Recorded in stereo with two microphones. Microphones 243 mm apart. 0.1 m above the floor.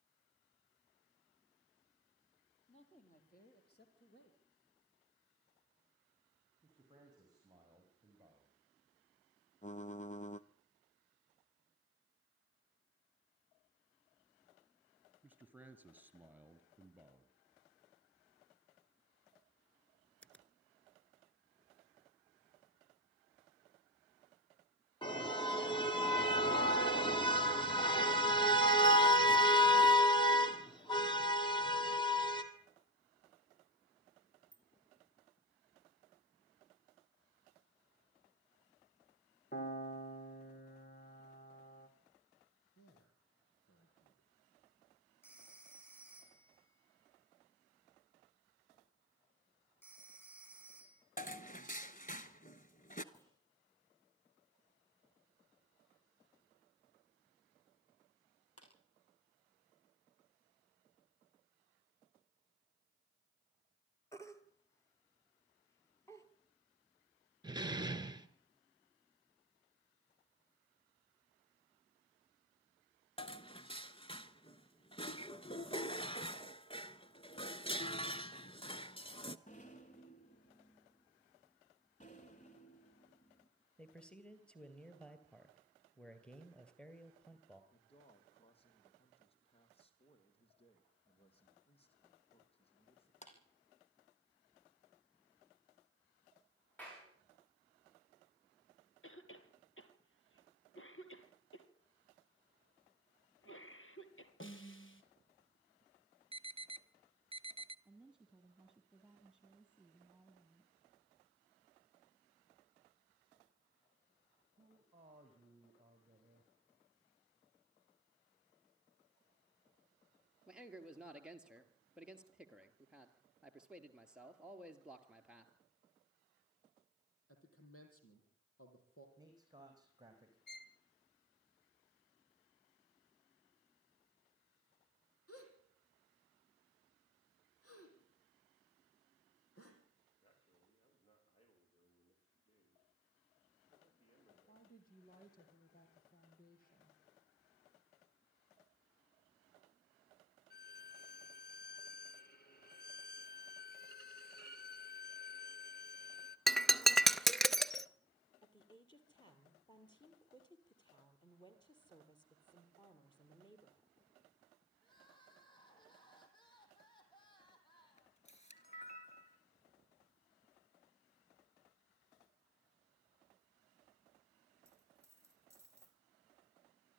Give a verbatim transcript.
Nothing, I fear, except to wait. Mister Francis smiled and bowed. Mister Francis smiled and bowed. They proceeded to a nearby park, where a game of aerial punt ball. The dog crossing the hunter's path spoiled his day, unless he instantly hooked his ambition. And then she told him how she'd forgotten Shirley seeing all around. Who are you out there? My anger was not against her, but against Pickering, who had, I persuaded myself, always blocked my path. At the commencement of the fall... Nate Scott's graphic. Why did you lie to her about the foundation? At the age of ten, Fantine quitted the town and went to service with some farmers in the neighborhood.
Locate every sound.
2.7 s a man speaking: 25° left (ahead or behind), 3 m; by 4.4 s 50° left (ahead or behind), 4 m
6.6 s a man speaking: 15° right (ahead or behind), 5 m
9.6 s typing on a keyboard: 30° left (ahead or behind), 0.6 m
15.2 s a man speaking: 5° right (ahead or behind), 2 m
20.2 s a finger snap: 5° left (ahead or behind), 1.0 m
25.0 s a car horn: 20° left (ahead or behind), 2 m
34.5 s a bicycle bell: 35° left (ahead or behind), 3 m
39.5 s a piano: 40° left (ahead or behind), 3.5 m
42.8 s a man speaking: 70° left (ahead or behind), 5 m
45.2 s a phone ringing: 10° left (ahead or behind), 4 m
51.2 s dishes clattering: 35° left (ahead or behind), 0.9 m
53.1 s a clunk: 10° left (ahead or behind), 8 m
58.6 s a clap: 70° left (ahead or behind), 6 m
64.1 s a baby crying: 10° left (ahead or behind), 1.8 m
67.4 s a door slam: 20° right (ahead or behind), 1.3 m
73.2 s dishes clattering: 20° left (ahead or behind), 0.8 m
79.5 s a rattle: 30° left (ahead or behind), 1.5 m
83.8 s a man speaking: 5° left (ahead or behind), 2.5 m
87.7 s a man speaking: 25° left (ahead or behind), 4 m
93.2 s a clap: 30° left (ahead or behind), 4.5 m
96.8 s a clap: 5° left (ahead or behind), 10 m
99.0 s a cough: 55° left (ahead or behind), 2.5 m
104.4 s a snare drum: 55° left (ahead or behind), 1.8 m
106.3 s an alarm: 25° right (ahead or behind), 0.9 m
107.8 s a woman speaking: 5° right (ahead or behind), 2.5 m
114.6 s a man speaking: 25° right (ahead or behind), 2.5 m
120.5 s a man speaking: 5° right (ahead or behind), 2 m
127.3 s a man speaking: 65° left (ahead or behind), 4 m
129.2 s a man speaking: 15° right (ahead or behind), 4.5 m
130.5 s a violin: 45° left (ahead or behind), 1.1 m
135.3 s a gasp: 70° left (ahead or behind), 4.5 m
140.2 s a man speaking: 25° left (ahead or behind), 8.5 m
144.3 s a woman speaking: 35° left (ahead or behind), 4.5 m
150.5 s a violin: 45° left (ahead or behind), 1.2 m
156.5 s breaking glass: centre (ahead or behind), 0.6 m
158.4 s a woman speaking: 20° left (ahead or behind), 3 m
164.8 s crying: 20° left (ahead or behind), 4 m
168.0 s a camera shutter: 30° left (ahead or behind), 2 m
174.7 s a dropped coin: 10° right (ahead or behind), 5 m